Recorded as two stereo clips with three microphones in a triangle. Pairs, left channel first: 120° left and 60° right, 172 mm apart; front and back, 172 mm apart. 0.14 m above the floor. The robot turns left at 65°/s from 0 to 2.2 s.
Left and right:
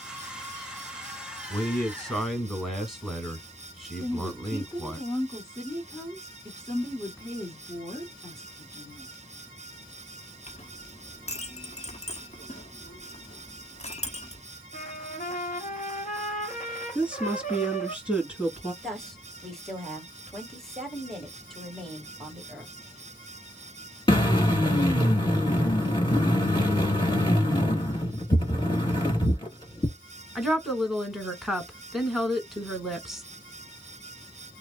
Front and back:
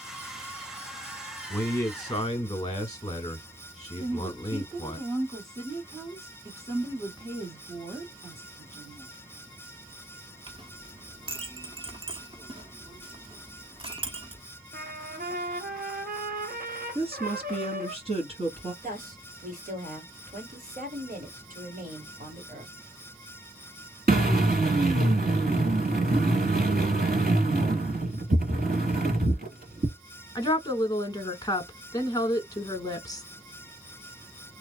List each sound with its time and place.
1.5 s a man speaking: 75° left, 1.2 m; by 5.0 s 30° left, 1.2 m
4.0 s a woman speaking: 140° left, 1.2 m
10.5 s a clink: 140° left, 1.0 m
14.7 s a trumpet: 160° left, 1.0 m
16.9 s a woman speaking: 140° right, 2 m
18.8 s a woman speaking: 155° right, 2.5 m
24.1 s a drill: straight behind, 2 m
30.4 s a woman speaking: 25° left, 1.2 m